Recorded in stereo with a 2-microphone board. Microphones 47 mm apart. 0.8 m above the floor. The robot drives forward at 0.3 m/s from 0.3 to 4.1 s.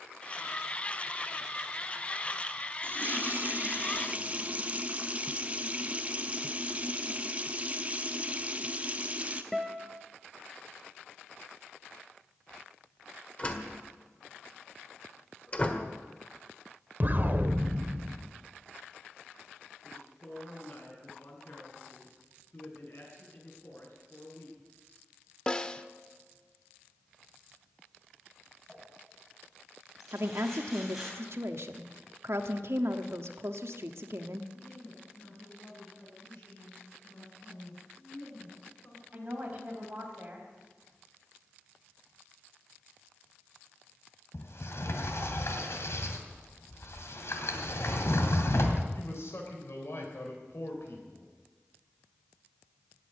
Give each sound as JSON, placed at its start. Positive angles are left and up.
{"t": 2.8, "sound": "a running tap", "side_deg": -45, "distance_m": 0.6}
{"t": 9.5, "sound": "a guitar", "side_deg": -10, "distance_m": 0.9}
{"t": 13.4, "sound": "a door slam", "side_deg": 25, "distance_m": 1.6}
{"t": 17.0, "sound": "an explosion", "side_deg": -45, "distance_m": 1.2}
{"t": 19.8, "sound": "a man speaking", "side_deg": 65, "distance_m": 7.0}
{"t": 25.5, "sound": "a snare drum", "side_deg": 20, "distance_m": 0.7}
{"t": 28.7, "sound": "crumpling", "side_deg": -5, "distance_m": 6.5}
{"t": 30.1, "sound": "a woman speaking", "side_deg": -70, "distance_m": 1.2}
{"t": 34.5, "sound": "a woman speaking", "side_deg": 65, "distance_m": 9.0}
{"t": 39.1, "sound": "a woman speaking", "side_deg": -30, "distance_m": 4.5}
{"t": 44.3, "sound": "a sliding door", "side_deg": 70, "distance_m": 2.0}
{"t": 49.0, "sound": "a man speaking", "side_deg": 65, "distance_m": 3.5}